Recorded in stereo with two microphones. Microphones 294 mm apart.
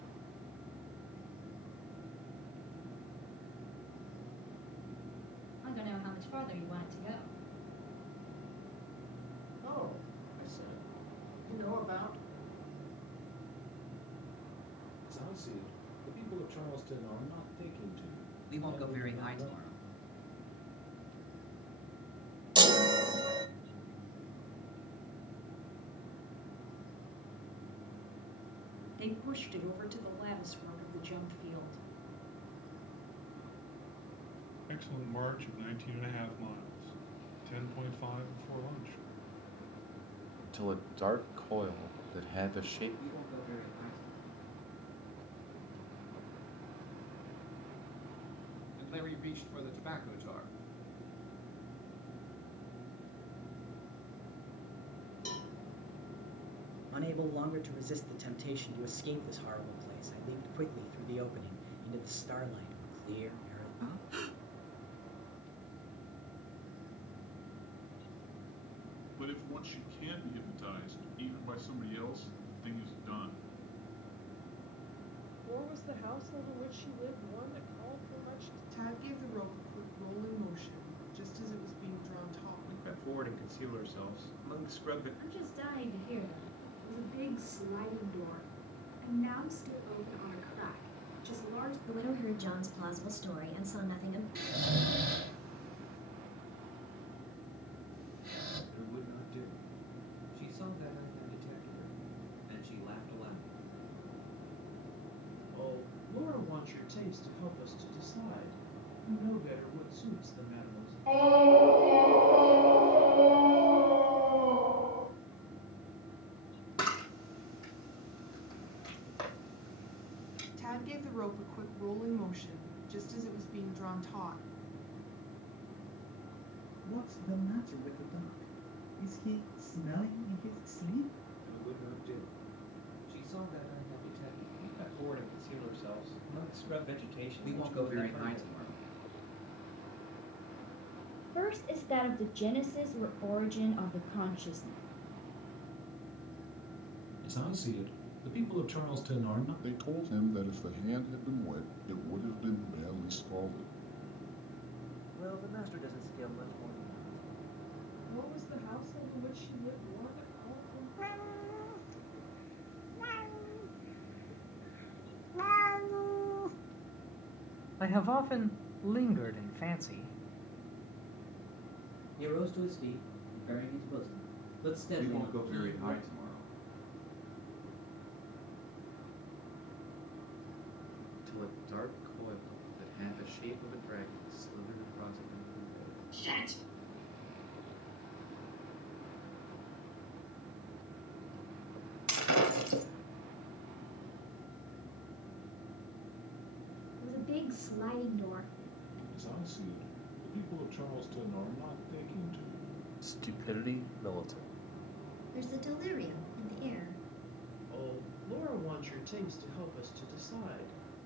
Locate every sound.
5.6 s a woman speaking: 75° left (ahead or behind), 5.5 m
9.6 s a man speaking: 20° right (ahead or behind), 3 m
15.0 s a man speaking: 10° left (ahead or behind), 5 m
18.5 s a man speaking: 40° left (ahead or behind), 2 m
22.6 s a chime: 15° right (ahead or behind), 0.8 m
29.0 s a woman speaking: 40° right (ahead or behind), 2 m
34.7 s a man speaking: 25° left (ahead or behind), 1.4 m
40.5 s a man speaking: 20° right (ahead or behind), 1.0 m
43.0 s a man speaking: 75° left (ahead or behind), 4.5 m
48.8 s a man speaking: 5° left (ahead or behind), 2.5 m
55.2 s a cowbell: 25° left (ahead or behind), 2.0 m
56.9 s a man speaking: 40° right (ahead or behind), 1.1 m
63.8 s breathing: 55° right (ahead or behind), 0.7 m
69.2 s a man speaking: 60° left (ahead or behind), 2.5 m
75.5 s a woman speaking: 25° right (ahead or behind), 1.0 m
78.7 s a woman speaking: 45° left (ahead or behind), 2.5 m
82.7 s a man speaking: 55° left (ahead or behind), 2.5 m
85.2 s a woman speaking: 55° left (ahead or behind), 4.5 m
86.8 s a woman speaking: 35° right (ahead or behind), 3 m
91.9 s a woman speaking: 60° left (ahead or behind), 2.5 m
94.3 s snoring: 30° right (ahead or behind), 2 m
98.7 s a man speaking: 60° left (ahead or behind), 5 m
105.5 s a woman speaking: 40° left (ahead or behind), 4 m
111.1 s a scream: 30° right (ahead or behind), 1.4 m
116.8 s a camera shutter: 15° left (ahead or behind), 5.5 m
120.6 s a woman speaking: centre (ahead or behind), 3 m
126.8 s a man speaking: 40° left (ahead or behind), 4 m
131.4 s a man speaking: 50° left (ahead or behind), 4.5 m
134.6 s a man speaking: 60° left (ahead or behind), 6.5 m
137.4 s a man speaking: 45° left (ahead or behind), 3.5 m
141.3 s a woman speaking: 25° left (ahead or behind), 1.1 m
147.2 s a man speaking: 45° left (ahead or behind), 3.5 m
149.6 s a man speaking: 20° right (ahead or behind), 1.0 m
155.2 s a man speaking: 10° left (ahead or behind), 1.7 m
158.1 s a woman speaking: 70° left (ahead or behind), 6 m
161.0 s a cat meowing: 10° left (ahead or behind), 0.8 m
167.8 s a man speaking: 5° left (ahead or behind), 0.9 m
172.2 s a man speaking: 75° left (ahead or behind), 4 m
175.0 s a man speaking: 10° right (ahead or behind), 2 m
181.2 s a man speaking: 45° left (ahead or behind), 2.5 m
186.1 s a shout: 50° left (ahead or behind), 5 m
192.1 s breaking glass: 70° right (ahead or behind), 1.8 m
197.0 s a woman speaking: 55° left (ahead or behind), 3.5 m
199.1 s a man speaking: 60° left (ahead or behind), 6 m
203.0 s a man speaking: 10° left (ahead or behind), 0.9 m
205.3 s a woman speaking: 35° right (ahead or behind), 3 m
207.7 s a woman speaking: 5° right (ahead or behind), 3.5 m